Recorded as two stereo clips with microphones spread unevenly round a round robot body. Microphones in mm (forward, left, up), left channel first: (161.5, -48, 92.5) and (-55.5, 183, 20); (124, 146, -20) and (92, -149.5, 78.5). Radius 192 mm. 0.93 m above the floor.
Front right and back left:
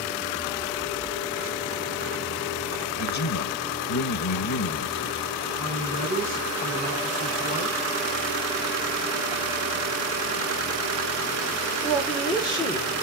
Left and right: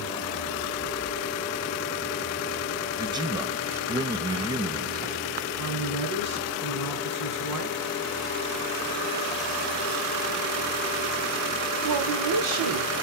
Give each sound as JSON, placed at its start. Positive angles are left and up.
{"t": 3.0, "sound": "a man speaking", "azimuth_deg": -10, "distance_m": 1.6}
{"t": 5.6, "sound": "a woman speaking", "azimuth_deg": -135, "distance_m": 8.0}
{"t": 11.8, "sound": "a woman speaking", "azimuth_deg": -130, "distance_m": 2.5}